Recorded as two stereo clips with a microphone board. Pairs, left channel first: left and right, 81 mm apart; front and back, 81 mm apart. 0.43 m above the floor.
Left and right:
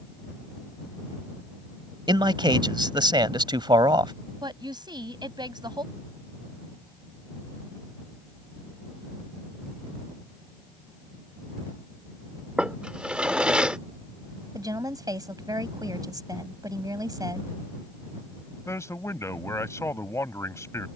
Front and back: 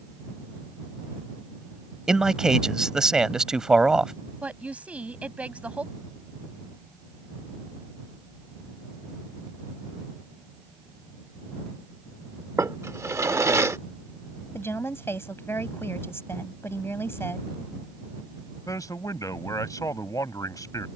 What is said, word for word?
In my cages, the sand is too far off. But you see, it begs the whole... The gentleman's face looked very queer just then, but he merely said, "There's the window where I saw the wandering spirit."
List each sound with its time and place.
2.1 s a man speaking: 100° right
4.4 s a woman speaking: 110° right
12.6 s a drawer: 160° right
14.5 s a woman speaking: 55° right
18.7 s a man speaking: 40° left